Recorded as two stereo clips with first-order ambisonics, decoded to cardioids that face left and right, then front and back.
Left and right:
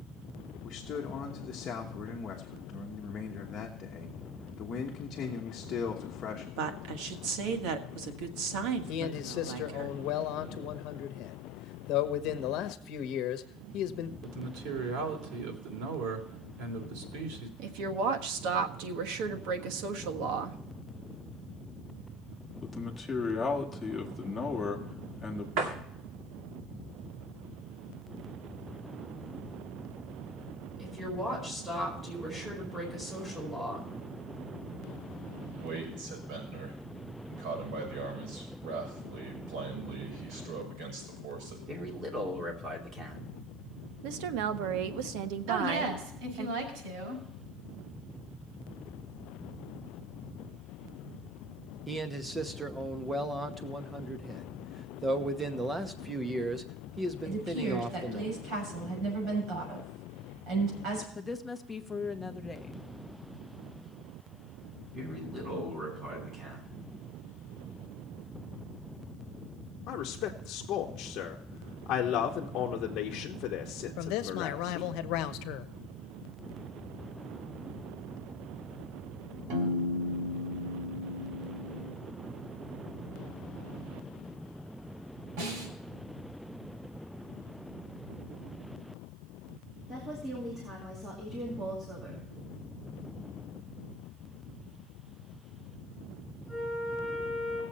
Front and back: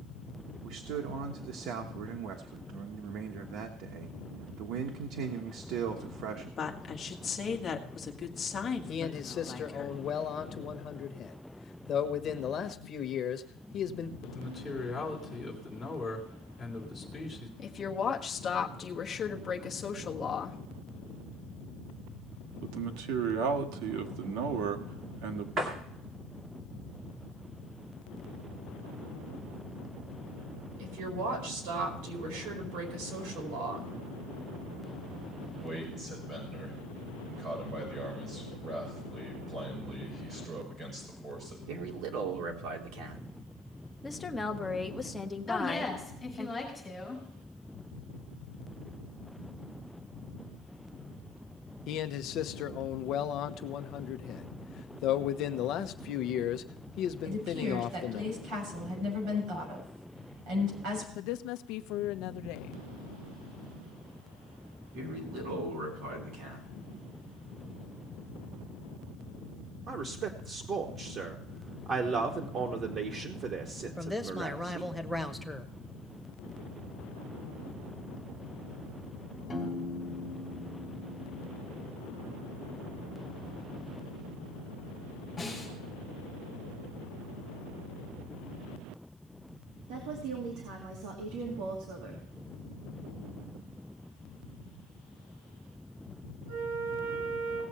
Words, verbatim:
We stood on to the southward and westward during the remainder of that day, the wind continuing still to freshen. But I should say that was a good sign for He and his sister like own well on to one hundred head, though within the last few years he has been... The materiality of the knower and of the species. If your watch stopped, you were sure to break a social law. With the materiality of the knower and the... If your watch stopped, you were sure to break a social law. Wait, said Ventnor, and caught him by the arm as wrathfully, blindly he strove against the force of... Very little, replied the cat. Mister Melbury was standing by. Oh yes, if you like to. He and his sister own well on to one hundred head, though within the last few years he has been it thinning off that the Blaze Castle had never been thought of, and as but this must be for another day. Very little, replied the cat. I respect the Scotch, sir. I love and honor the nation for their sense of morality. From this, my rival had roused her. That was the only time I saw Adrian Bolsover.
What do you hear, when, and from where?
0.6 s a man speaking: 150° left, 1.3 m
6.6 s a woman speaking: 70° right, 1.7 m
8.9 s a man speaking: 55° left, 1.1 m
14.2 s a man speaking: 90° right, 3 m
17.6 s a woman speaking: 70° right, 1.3 m
22.6 s a man speaking: 170° left, 1.6 m
25.6 s a door slam: 120° right, 2.5 m
30.8 s a woman speaking: 175° right, 4.5 m
35.6 s a man speaking: 115° right, 6.5 m
41.7 s a man speaking: 160° right, 3 m
44.0 s a woman speaking: 80° right, 1.1 m
45.5 s a woman speaking: 85° right, 5.5 m
51.9 s a man speaking: 15° right, 0.9 m
57.2 s a woman speaking: 140° right, 6.5 m
61.1 s a woman speaking: 10° left, 0.8 m
64.9 s a man speaking: 160° right, 9 m
69.9 s a man speaking: 130° left, 1.1 m
74.0 s a man speaking: 90° left, 1.0 m
79.5 s a piano: 90° right, 3.5 m
85.4 s a snare drum: 85° right, 5.5 m
89.9 s a woman speaking: 165° right, 2.5 m
96.5 s a flute: 175° left, 9 m